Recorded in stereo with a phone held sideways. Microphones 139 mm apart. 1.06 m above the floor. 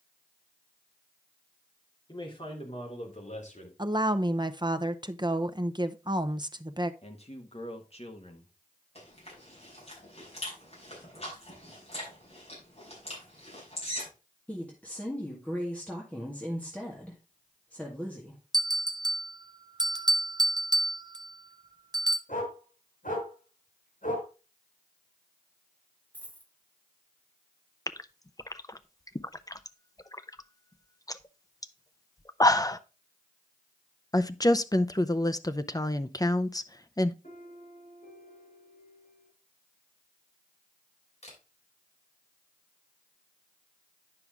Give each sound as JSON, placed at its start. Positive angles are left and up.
{"t": 2.1, "sound": "a man speaking", "side_deg": 35, "distance_m": 3.0}
{"t": 3.8, "sound": "a woman speaking", "side_deg": -30, "distance_m": 0.7}
{"t": 7.0, "sound": "a man speaking", "side_deg": 45, "distance_m": 1.6}
{"t": 8.9, "sound": "chewing", "side_deg": 50, "distance_m": 6.0}
{"t": 14.5, "sound": "a woman speaking", "side_deg": 10, "distance_m": 2.0}
{"t": 18.5, "sound": "a bell", "side_deg": -30, "distance_m": 0.8}
{"t": 22.3, "sound": "a dog barking", "side_deg": 80, "distance_m": 5.0}
{"t": 26.1, "sound": "a dropped coin", "side_deg": 10, "distance_m": 2.0}
{"t": 27.9, "sound": "a gasp", "side_deg": 25, "distance_m": 0.5}
{"t": 34.1, "sound": "a woman speaking", "side_deg": 25, "distance_m": 0.6}
{"t": 37.2, "sound": "a piano", "side_deg": 65, "distance_m": 7.5}
{"t": 41.2, "sound": "a camera shutter", "side_deg": 55, "distance_m": 4.0}